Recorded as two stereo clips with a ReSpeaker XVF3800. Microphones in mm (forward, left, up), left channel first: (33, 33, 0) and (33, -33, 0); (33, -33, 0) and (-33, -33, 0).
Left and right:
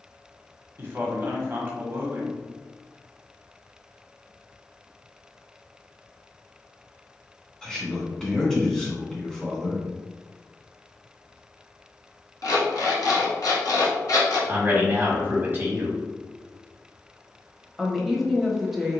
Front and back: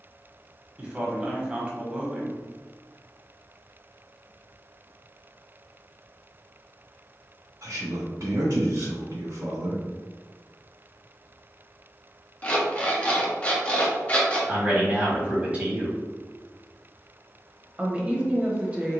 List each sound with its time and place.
0.8 s a man speaking: 120° right, 1.2 m
7.6 s a man speaking: 170° left, 1.9 m
12.4 s an alarm clock: 65° left, 1.1 m
14.5 s a man speaking: 130° right, 1.7 m
17.8 s a woman speaking: straight behind, 1.0 m